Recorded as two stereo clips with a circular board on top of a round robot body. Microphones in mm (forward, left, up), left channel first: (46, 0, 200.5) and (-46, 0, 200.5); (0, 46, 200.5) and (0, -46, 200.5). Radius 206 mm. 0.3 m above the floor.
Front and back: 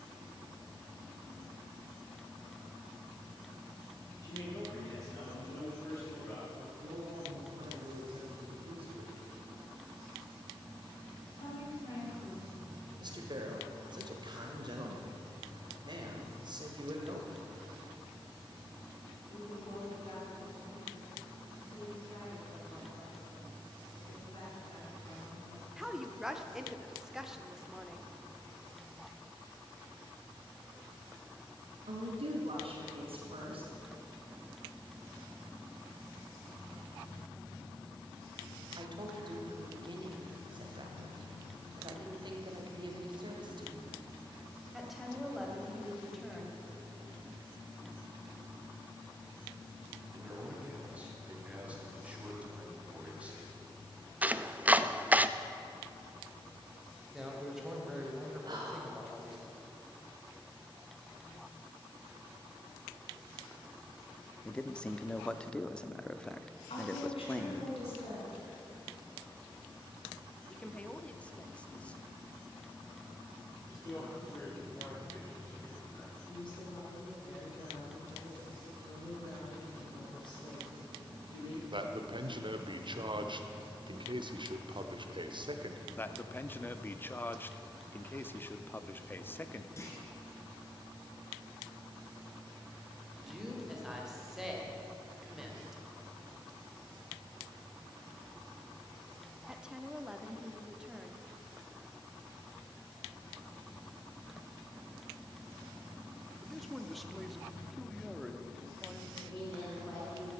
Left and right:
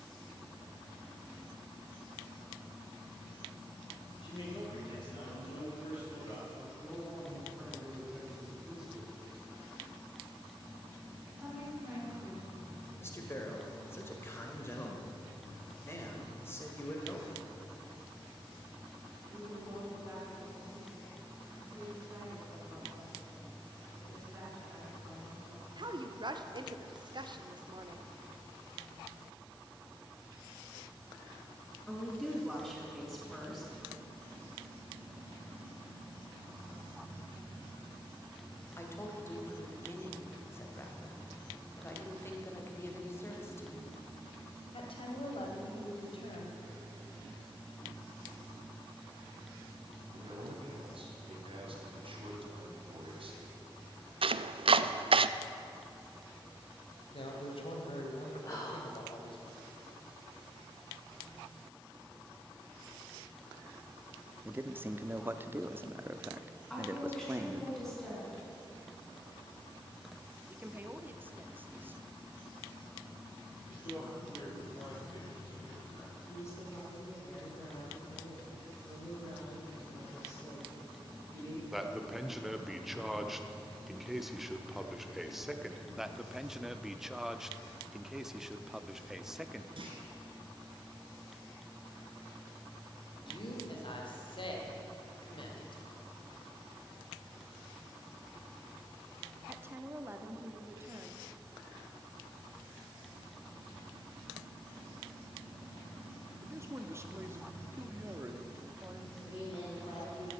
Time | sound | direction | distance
4.2 | a man speaking | 50° left | 6.5 m
6.6 | a man speaking | 175° right | 4 m
11.4 | a woman speaking | 20° right | 6.5 m
13.0 | a man speaking | 150° left | 1.9 m
19.3 | a woman speaking | 30° right | 6 m
25.8 | a woman speaking | 95° right | 1.3 m
31.9 | a woman speaking | 175° left | 4 m
38.8 | a woman speaking | 150° left | 2.5 m
44.7 | a woman speaking | 90° left | 3 m
50.1 | a man speaking | 105° right | 3 m
54.2 | chopping | 105° right | 0.5 m
57.1 | a man speaking | 95° left | 2.5 m
58.5 | whispering | 145° left | 2 m
64.5 | a man speaking | 65° right | 1.0 m
66.7 | a woman speaking | 5° left | 4.5 m
70.5 | a woman speaking | 55° right | 1.2 m
73.7 | a man speaking | 55° left | 6 m
76.3 | a woman speaking | 30° left | 5.5 m
81.7 | a man speaking | straight behind | 1.3 m
86.0 | a man speaking | 10° right | 1.0 m
89.8 | a clunk | 60° right | 2 m
93.3 | a woman speaking | 95° left | 2.5 m
99.5 | a woman speaking | 110° right | 1.4 m
106.4 | a man speaking | 90° right | 1.4 m
109.2 | a woman speaking | 55° left | 6 m